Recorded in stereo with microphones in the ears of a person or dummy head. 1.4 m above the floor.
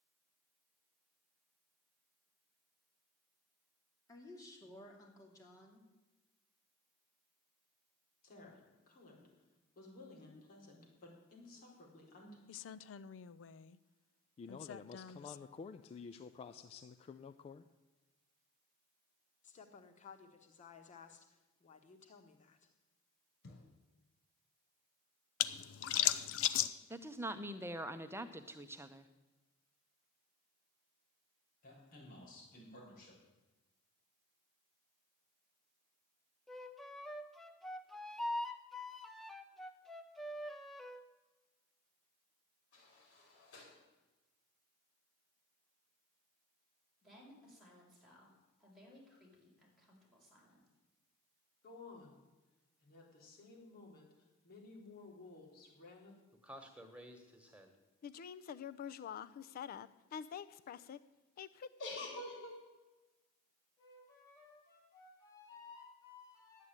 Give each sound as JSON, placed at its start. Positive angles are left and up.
{"t": 4.1, "sound": "a woman speaking", "side_deg": 20, "distance_m": 3.0}
{"t": 8.2, "sound": "a woman speaking", "side_deg": 50, "distance_m": 4.5}
{"t": 12.5, "sound": "a woman speaking", "side_deg": 85, "distance_m": 0.6}
{"t": 14.4, "sound": "a man speaking", "side_deg": 35, "distance_m": 0.5}
{"t": 19.4, "sound": "a woman speaking", "side_deg": 45, "distance_m": 1.3}
{"t": 23.4, "sound": "a thud", "side_deg": 70, "distance_m": 3.5}
{"t": 25.4, "sound": "a splash", "side_deg": 85, "distance_m": 0.7}
{"t": 26.9, "sound": "a woman speaking", "side_deg": -15, "distance_m": 0.7}
{"t": 31.6, "sound": "a man speaking", "side_deg": 50, "distance_m": 6.5}
{"t": 36.5, "sound": "a flute", "side_deg": 0, "distance_m": 0.8}
{"t": 42.7, "sound": "a sliding door", "side_deg": 80, "distance_m": 5.5}
{"t": 47.0, "sound": "a woman speaking", "side_deg": -5, "distance_m": 4.5}
{"t": 51.6, "sound": "a woman speaking", "side_deg": 55, "distance_m": 4.0}
{"t": 56.3, "sound": "a man speaking", "side_deg": -5, "distance_m": 1.5}
{"t": 58.0, "sound": "a woman speaking", "side_deg": 60, "distance_m": 0.6}
{"t": 61.8, "sound": "a giggle", "side_deg": 75, "distance_m": 4.5}
{"t": 63.8, "sound": "a flute", "side_deg": 20, "distance_m": 5.0}